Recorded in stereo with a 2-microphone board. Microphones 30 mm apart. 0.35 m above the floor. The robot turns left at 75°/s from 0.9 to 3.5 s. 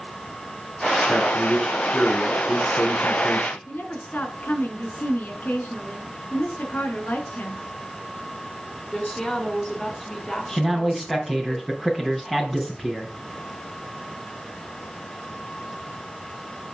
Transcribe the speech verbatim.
That brief period is some temptation. He never stopped coming to see me occasionally, and Mister Carter liked him. Josiana was about to be dashed. And not only spectators, but cricketers had disappeared.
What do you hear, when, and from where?
1.1 s a man speaking: 125° right, 4 m; by 3.6 s 50° left, 4 m
3.7 s a woman speaking: 70° left (ahead or behind), 3.5 m
8.9 s a woman speaking: 15° left (ahead or behind), 4 m
10.6 s a man speaking: 10° left (ahead or behind), 3 m